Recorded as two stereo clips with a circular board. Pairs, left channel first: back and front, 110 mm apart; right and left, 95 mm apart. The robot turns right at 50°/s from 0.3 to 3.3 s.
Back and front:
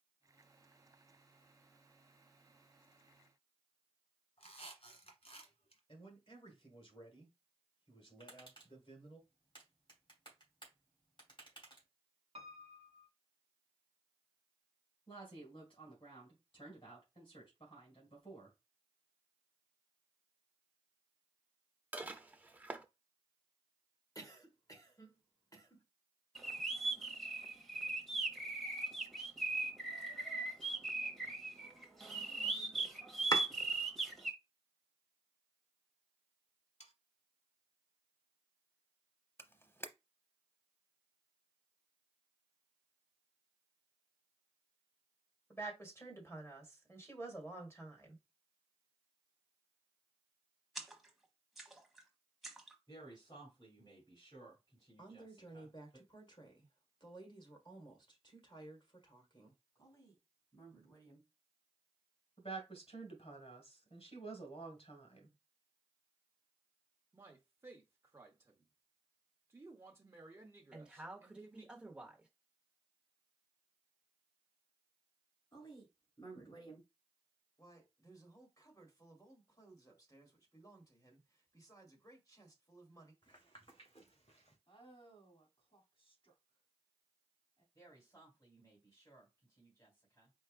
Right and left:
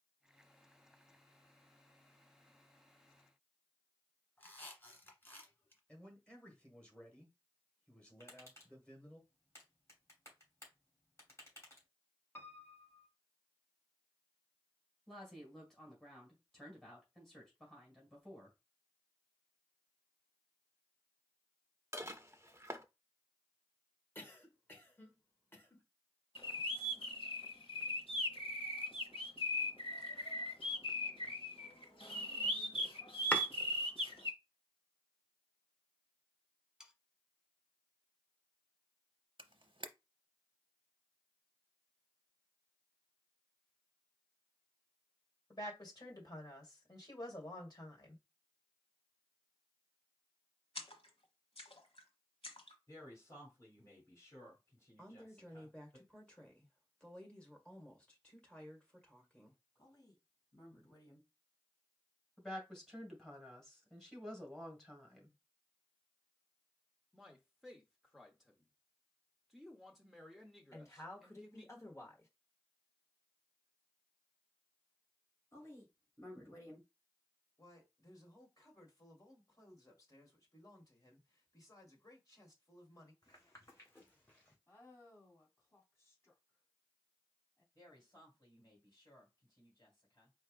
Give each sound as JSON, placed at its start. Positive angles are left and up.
{"t": 4.4, "sound": "a squeak", "azimuth_deg": -160, "distance_m": 1.6}
{"t": 5.9, "sound": "a man speaking", "azimuth_deg": -165, "distance_m": 1.7}
{"t": 8.2, "sound": "tapping", "azimuth_deg": -145, "distance_m": 2.5}
{"t": 12.3, "sound": "a piano", "azimuth_deg": -25, "distance_m": 0.7}
{"t": 15.1, "sound": "a woman speaking", "azimuth_deg": -175, "distance_m": 2.0}
{"t": 21.9, "sound": "dishes clattering", "azimuth_deg": 60, "distance_m": 0.5}
{"t": 24.1, "sound": "a cough", "azimuth_deg": -145, "distance_m": 1.4}
{"t": 26.4, "sound": "a bird", "azimuth_deg": -90, "distance_m": 0.9}
{"t": 33.3, "sound": "chopping", "azimuth_deg": -150, "distance_m": 1.0}
{"t": 36.8, "sound": "sawing", "azimuth_deg": 170, "distance_m": 0.8}
{"t": 39.4, "sound": "a camera shutter", "azimuth_deg": 110, "distance_m": 0.6}
{"t": 45.5, "sound": "a woman speaking", "azimuth_deg": -120, "distance_m": 2.0}
{"t": 50.8, "sound": "a splash", "azimuth_deg": -90, "distance_m": 1.0}
{"t": 52.9, "sound": "a woman speaking", "azimuth_deg": -145, "distance_m": 2.5}
{"t": 55.0, "sound": "a woman speaking", "azimuth_deg": -165, "distance_m": 1.6}
{"t": 59.8, "sound": "a woman speaking", "azimuth_deg": -135, "distance_m": 2.5}
{"t": 62.4, "sound": "a woman speaking", "azimuth_deg": -175, "distance_m": 2.0}
{"t": 67.1, "sound": "a man speaking", "azimuth_deg": 0, "distance_m": 0.8}
{"t": 70.7, "sound": "a man speaking", "azimuth_deg": -75, "distance_m": 1.2}
{"t": 75.5, "sound": "a woman speaking", "azimuth_deg": -140, "distance_m": 2.5}
{"t": 77.6, "sound": "a man speaking", "azimuth_deg": -130, "distance_m": 1.9}
{"t": 83.2, "sound": "footsteps", "azimuth_deg": -135, "distance_m": 1.8}
{"t": 84.7, "sound": "a woman speaking", "azimuth_deg": -150, "distance_m": 2.5}
{"t": 87.8, "sound": "a woman speaking", "azimuth_deg": -135, "distance_m": 2.5}